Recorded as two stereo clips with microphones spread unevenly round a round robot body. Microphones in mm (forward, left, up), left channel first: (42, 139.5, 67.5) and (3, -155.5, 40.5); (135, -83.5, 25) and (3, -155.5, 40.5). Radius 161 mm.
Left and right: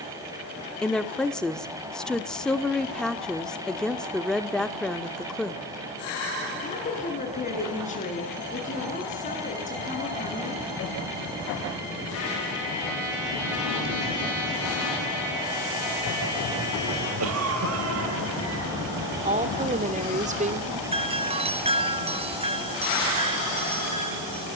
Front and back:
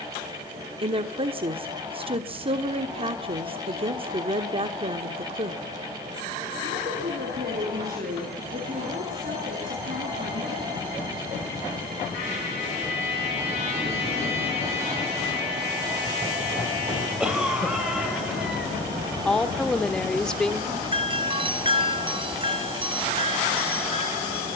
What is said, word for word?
In their places stood silvery patches against the red background of the cliff. All preliminaries being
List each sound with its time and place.
0.8 s a woman speaking: 175° left, 1.1 m
6.6 s a woman speaking: 150° left, 6 m
12.1 s a trumpet: 40° left, 6 m
17.2 s a cough: 65° right, 2.5 m
19.2 s a woman speaking: 50° right, 1.4 m
20.9 s a doorbell: 130° right, 1.2 m